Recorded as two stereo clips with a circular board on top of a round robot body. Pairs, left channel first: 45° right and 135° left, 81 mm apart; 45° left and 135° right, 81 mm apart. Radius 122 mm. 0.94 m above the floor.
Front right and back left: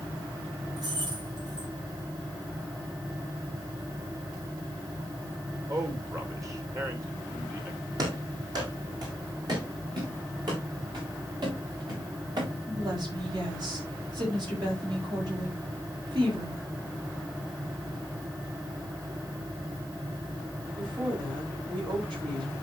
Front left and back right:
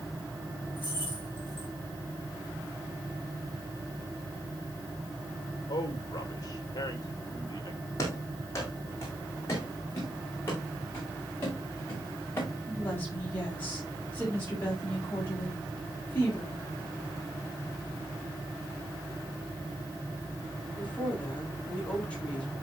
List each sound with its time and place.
0.8 s keys jangling: 105° left, 7.5 m
5.7 s a man speaking: 85° left, 3 m
8.0 s running footsteps: 95° left, 3 m; by 12.5 s 105° left, 9 m
12.7 s a woman speaking: 110° left, 7 m
20.8 s a woman speaking: 120° left, 7 m